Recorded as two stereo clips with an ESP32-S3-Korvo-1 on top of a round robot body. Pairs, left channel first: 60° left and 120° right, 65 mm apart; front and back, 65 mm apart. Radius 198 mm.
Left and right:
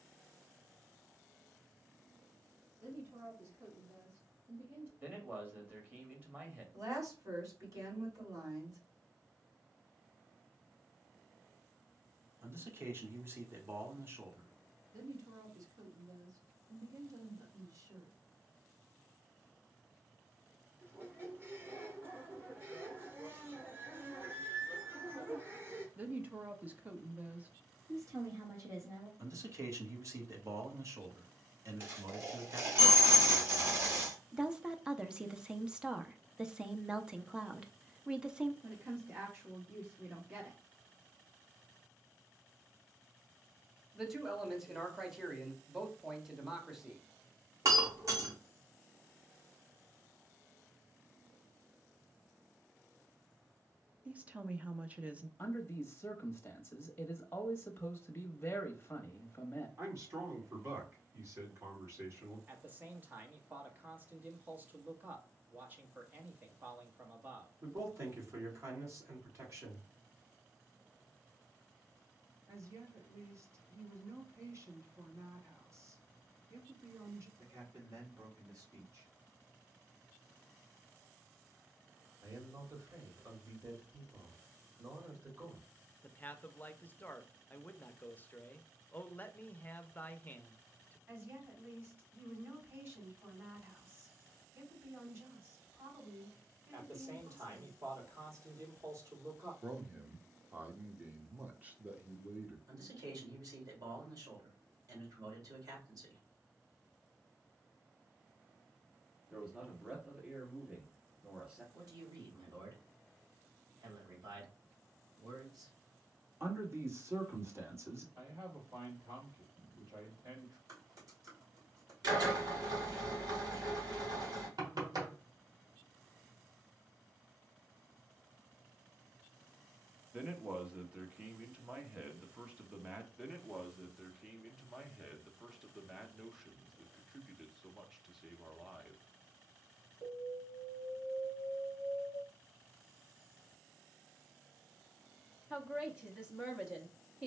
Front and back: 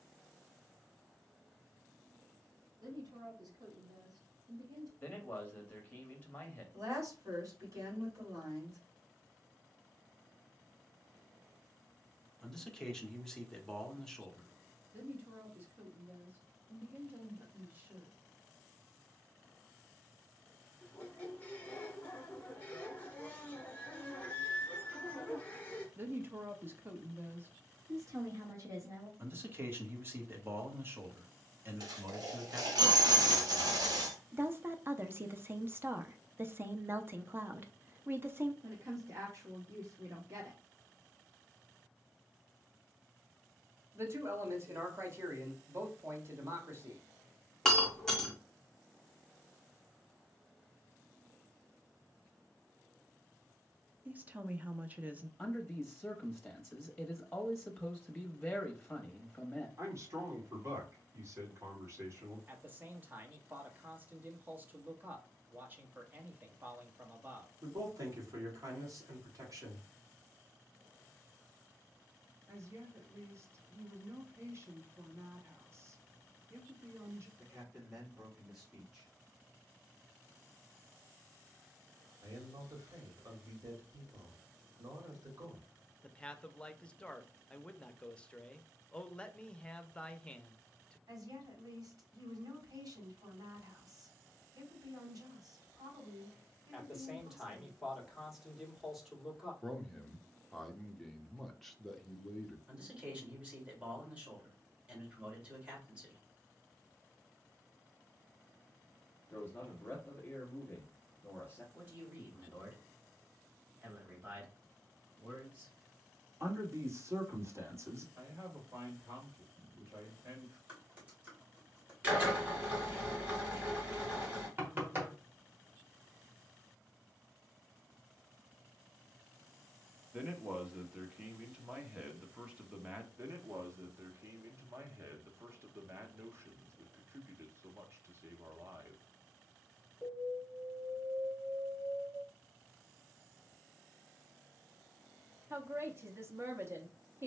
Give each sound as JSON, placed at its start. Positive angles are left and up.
{"t": 2.8, "sound": "a woman speaking", "azimuth_deg": -175, "distance_m": 2.0}
{"t": 5.0, "sound": "a man speaking", "azimuth_deg": -60, "distance_m": 1.6}
{"t": 6.7, "sound": "a woman speaking", "azimuth_deg": -145, "distance_m": 2.5}
{"t": 12.4, "sound": "a man speaking", "azimuth_deg": -80, "distance_m": 1.3}
{"t": 14.9, "sound": "a woman speaking", "azimuth_deg": -125, "distance_m": 1.6}
{"t": 20.8, "sound": "a squeak", "azimuth_deg": -65, "distance_m": 1.0}
{"t": 26.0, "sound": "a woman speaking", "azimuth_deg": -160, "distance_m": 1.0}
{"t": 27.9, "sound": "a woman speaking", "azimuth_deg": -150, "distance_m": 1.5}
{"t": 29.2, "sound": "a man speaking", "azimuth_deg": -135, "distance_m": 1.4}
{"t": 31.8, "sound": "a dropped coin", "azimuth_deg": -170, "distance_m": 1.5}
{"t": 34.3, "sound": "a woman speaking", "azimuth_deg": 175, "distance_m": 0.8}
{"t": 38.6, "sound": "a woman speaking", "azimuth_deg": -165, "distance_m": 1.4}
{"t": 44.0, "sound": "a man speaking", "azimuth_deg": 160, "distance_m": 1.4}
{"t": 47.6, "sound": "breaking glass", "azimuth_deg": -85, "distance_m": 1.6}
{"t": 54.0, "sound": "a woman speaking", "azimuth_deg": -155, "distance_m": 0.8}
{"t": 55.4, "sound": "a man speaking", "azimuth_deg": 70, "distance_m": 1.1}
{"t": 59.8, "sound": "a man speaking", "azimuth_deg": -150, "distance_m": 2.0}
{"t": 62.5, "sound": "a man speaking", "azimuth_deg": -150, "distance_m": 1.3}
{"t": 67.6, "sound": "a man speaking", "azimuth_deg": -155, "distance_m": 2.0}
{"t": 72.5, "sound": "a woman speaking", "azimuth_deg": -145, "distance_m": 1.7}
{"t": 77.4, "sound": "a man speaking", "azimuth_deg": -110, "distance_m": 2.0}
{"t": 82.2, "sound": "a man speaking", "azimuth_deg": -160, "distance_m": 2.0}
{"t": 86.0, "sound": "a man speaking", "azimuth_deg": 55, "distance_m": 0.8}
{"t": 91.1, "sound": "a woman speaking", "azimuth_deg": -165, "distance_m": 3.0}
{"t": 96.7, "sound": "a man speaking", "azimuth_deg": -100, "distance_m": 2.0}
{"t": 99.6, "sound": "a man speaking", "azimuth_deg": -85, "distance_m": 1.1}
{"t": 102.7, "sound": "a man speaking", "azimuth_deg": -110, "distance_m": 2.5}
{"t": 109.3, "sound": "a man speaking", "azimuth_deg": -40, "distance_m": 1.8}
{"t": 111.7, "sound": "a man speaking", "azimuth_deg": -115, "distance_m": 3.0}
{"t": 116.4, "sound": "a man speaking", "azimuth_deg": -150, "distance_m": 1.8}
{"t": 118.2, "sound": "a man speaking", "azimuth_deg": -130, "distance_m": 3.0}
{"t": 120.7, "sound": "typing on a keyboard", "azimuth_deg": -115, "distance_m": 2.5}
{"t": 122.0, "sound": "a drill", "azimuth_deg": -115, "distance_m": 2.5}
{"t": 124.6, "sound": "knocking", "azimuth_deg": -125, "distance_m": 1.4}
{"t": 130.1, "sound": "a man speaking", "azimuth_deg": -145, "distance_m": 1.1}
{"t": 133.2, "sound": "a man speaking", "azimuth_deg": 160, "distance_m": 1.1}
{"t": 140.0, "sound": "an alarm", "azimuth_deg": -105, "distance_m": 3.0}
{"t": 145.5, "sound": "a woman speaking", "azimuth_deg": 175, "distance_m": 1.1}